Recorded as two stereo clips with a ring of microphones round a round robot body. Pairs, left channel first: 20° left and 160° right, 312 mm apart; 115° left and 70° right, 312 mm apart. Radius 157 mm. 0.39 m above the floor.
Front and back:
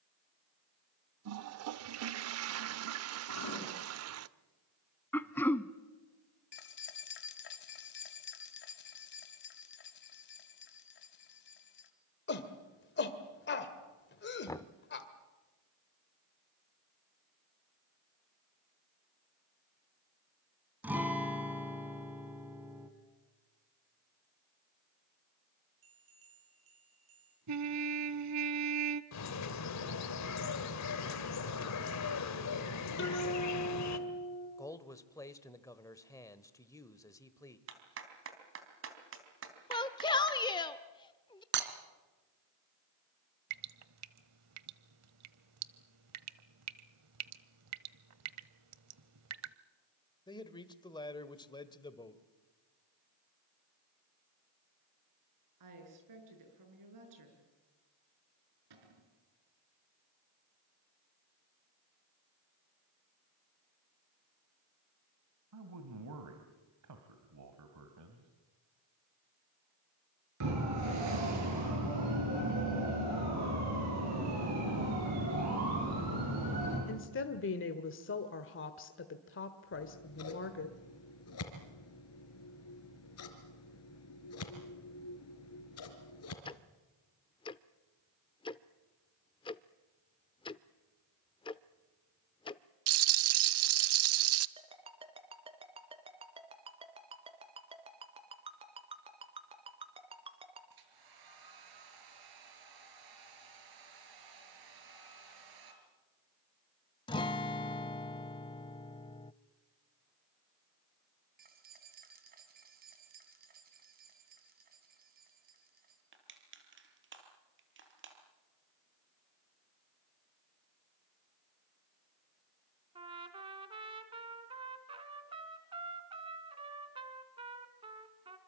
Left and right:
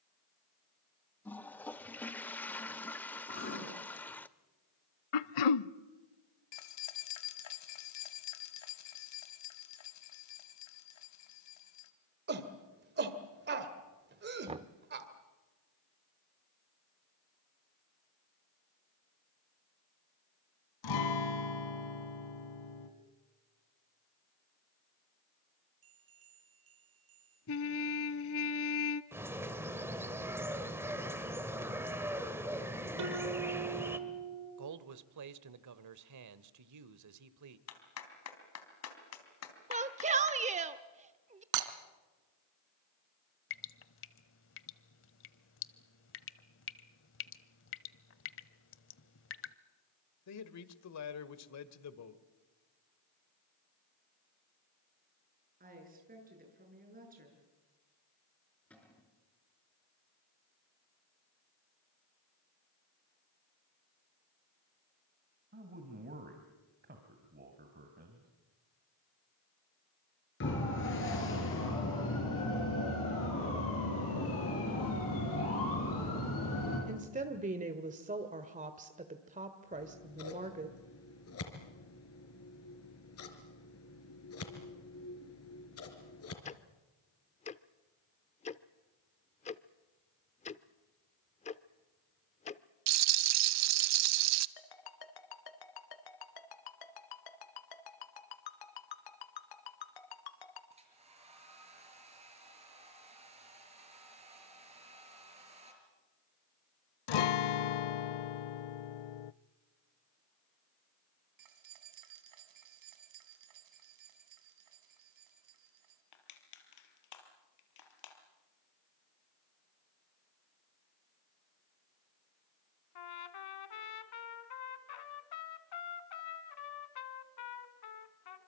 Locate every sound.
1.2 s a toilet flushing: 165° right, 0.6 m
3.3 s writing: 55° left, 5.5 m
5.1 s throat clearing: 105° left, 0.6 m
6.5 s keys jangling: 80° left, 1.8 m
12.3 s a shout: 20° right, 1.7 m
14.5 s knocking: 35° right, 0.5 m
20.8 s a guitar: 120° left, 2.5 m
25.8 s a bell: 115° right, 9 m
27.5 s a trumpet: 160° left, 0.9 m
29.1 s a bird: 15° left, 1.9 m
33.0 s a guitar: 35° right, 7 m
34.6 s a man speaking: 55° right, 1.3 m
37.7 s a clap: 155° left, 3.5 m
39.7 s a shout: 35° right, 0.8 m
41.5 s breaking glass: 100° right, 2 m
43.5 s dripping: 165° left, 1.0 m
50.3 s a man speaking: 95° left, 1.5 m
55.6 s a woman speaking: 130° right, 6.5 m
58.7 s a cupboard door: 160° right, 5.5 m
65.5 s a man speaking: 125° right, 2.5 m
70.4 s a siren: 165° left, 7 m; by 76.8 s 160° left, 15 m
76.9 s a woman speaking: 10° right, 1.5 m
79.7 s scissors: 65° left, 4 m
86.5 s ticking: 75° left, 0.6 m
92.9 s a rattle: 110° right, 0.5 m
94.6 s a ringtone: 130° left, 2.0 m
100.7 s a hair dryer: 140° right, 5 m
107.1 s a guitar: 100° left, 0.5 m
111.4 s keys jangling: 95° right, 2.5 m
116.1 s crushing: 145° left, 3.5 m
123.0 s a trumpet: 130° left, 1.7 m